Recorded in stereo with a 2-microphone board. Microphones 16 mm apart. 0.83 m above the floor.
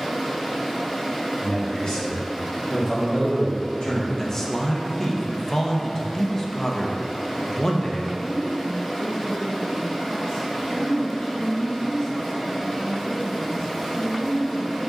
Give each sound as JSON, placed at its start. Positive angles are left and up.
{"t": 1.4, "sound": "a man speaking", "side_deg": 50, "distance_m": 1.6}
{"t": 4.2, "sound": "a man speaking", "side_deg": 25, "distance_m": 0.7}
{"t": 8.2, "sound": "a woman speaking", "side_deg": 45, "distance_m": 1.5}